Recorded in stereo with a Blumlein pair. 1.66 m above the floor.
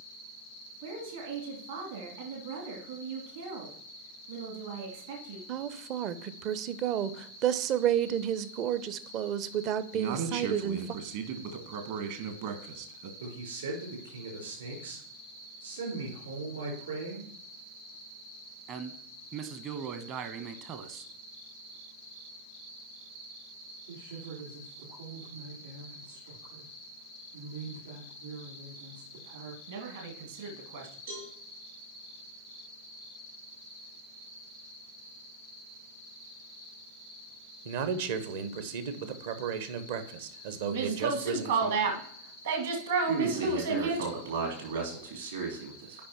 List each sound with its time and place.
0.8 s a woman speaking: 65° right, 2.5 m
5.5 s a woman speaking: 35° right, 0.6 m
9.9 s a man speaking: 50° right, 1.4 m
13.2 s a man speaking: 65° right, 4.5 m
18.7 s a man speaking: 30° right, 0.8 m
23.9 s a woman speaking: 65° right, 4 m
29.7 s a man speaking: 60° right, 2.0 m
31.1 s a cowbell: 70° right, 4.5 m
37.6 s a man speaking: 55° right, 0.8 m
40.7 s a woman speaking: 60° right, 2.0 m
43.1 s a man speaking: 70° right, 3 m